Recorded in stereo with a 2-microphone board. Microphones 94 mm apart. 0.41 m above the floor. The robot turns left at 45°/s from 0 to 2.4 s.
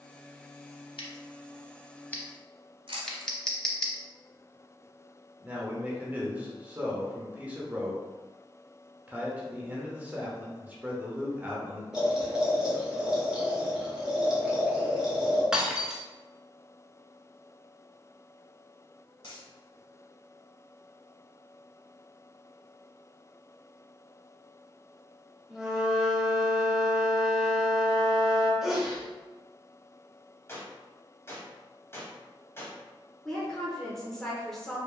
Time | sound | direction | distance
1.0 | scissors | 70° left (ahead or behind) | 0.7 m
2.9 | chewing | 70° right (ahead or behind) | 1.0 m
5.4 | a man speaking | 15° right (ahead or behind) | 0.9 m
11.9 | boiling | 5° right (ahead or behind) | 1.1 m
15.5 | breaking glass | 10° right (ahead or behind) | 0.5 m
19.2 | a dropped coin | 60° left (ahead or behind) | 0.9 m
25.5 | a flute | 5° right (ahead or behind) | 0.7 m
28.6 | a sneeze | 5° right (ahead or behind) | 1.1 m
30.5 | a gunshot | 25° left (ahead or behind) | 0.9 m
33.2 | a woman speaking | 5° left (ahead or behind) | 0.9 m